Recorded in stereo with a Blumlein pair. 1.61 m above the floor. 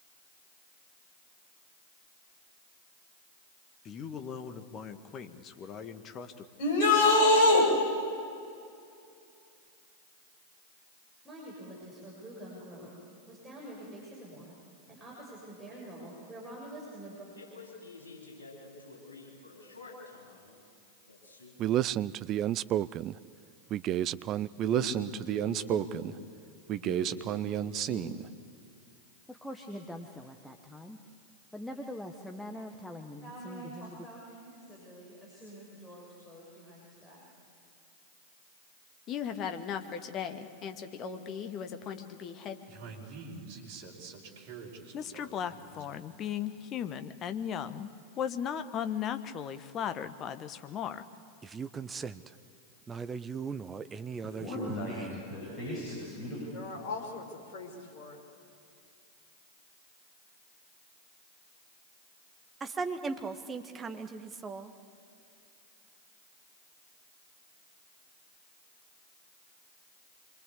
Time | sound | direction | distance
3.9 | a man speaking | 30° left | 1.7 m
6.6 | a shout | 45° left | 9.5 m
11.2 | a woman speaking | 10° right | 7 m
17.4 | a man speaking | 65° left | 10 m
21.6 | a man speaking | 35° right | 0.5 m
24.6 | a man speaking | 35° right | 1.2 m
29.3 | a woman speaking | 5° left | 1.5 m
33.2 | a woman speaking | 15° left | 6.5 m
39.1 | a woman speaking | 35° left | 2 m
42.7 | a man speaking | 40° right | 5 m
44.9 | a woman speaking | 30° left | 1.3 m
51.4 | a man speaking | 20° right | 0.8 m
54.2 | a man speaking | 25° left | 9 m
56.5 | a woman speaking | 50° left | 5.5 m
62.6 | a woman speaking | 20° right | 1.7 m